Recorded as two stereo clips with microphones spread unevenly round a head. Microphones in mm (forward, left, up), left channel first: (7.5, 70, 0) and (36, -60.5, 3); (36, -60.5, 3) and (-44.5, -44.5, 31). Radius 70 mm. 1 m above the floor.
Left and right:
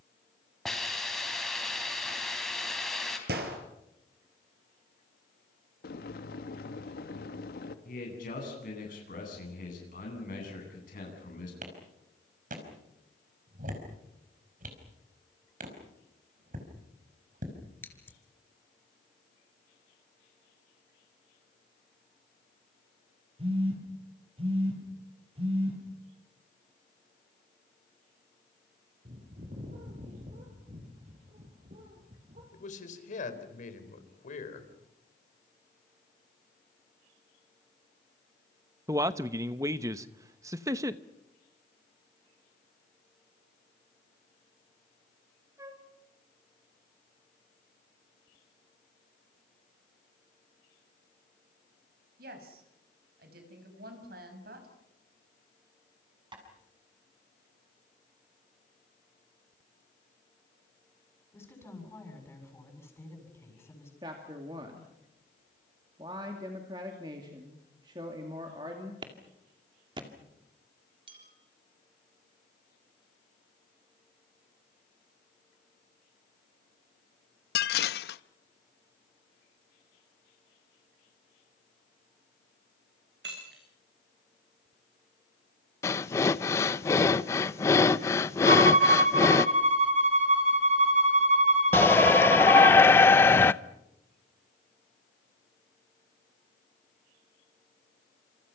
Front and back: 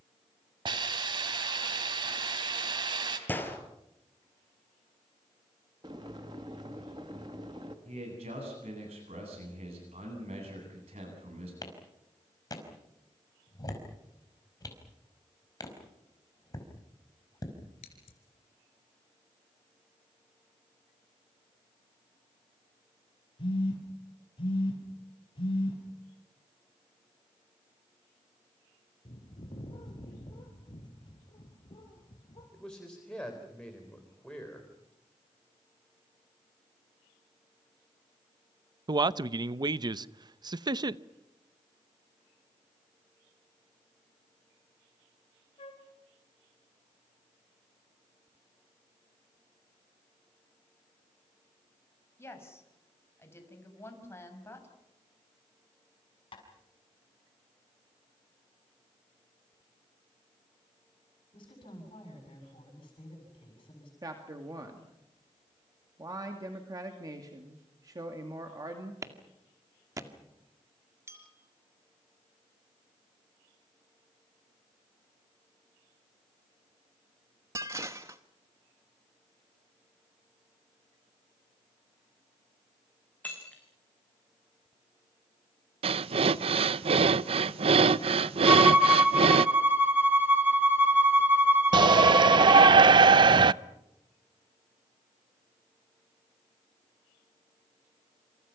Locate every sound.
0.7 s a hiss: 170° right, 3.5 m
3.3 s a gunshot: 85° right, 3.5 m
5.8 s boiling: 105° left, 1.7 m
7.8 s a man speaking: 140° left, 9.5 m
11.6 s a clap: 55° right, 5 m
17.8 s scissors: 25° left, 3 m
23.4 s a phone buzzing: 30° right, 7 m
29.1 s a bird: 40° right, 5 m
32.5 s a man speaking: 70° left, 4 m
38.9 s a man speaking: 150° right, 0.9 m
45.6 s a flute: 10° right, 2.5 m
52.2 s a woman speaking: 70° right, 6 m
56.3 s tapping: 20° right, 6 m
61.3 s a woman speaking: 30° left, 7 m
64.0 s a man speaking: 140° right, 2.5 m
69.0 s a clap: 140° right, 2 m
71.1 s a bell: 135° right, 5 m
77.5 s dishes clattering: 100° left, 0.7 m
83.2 s breaking glass: 85° right, 7.5 m
85.8 s breathing: 170° left, 0.6 m
88.5 s a violin: 125° right, 3 m
91.7 s a shout: 165° left, 0.6 m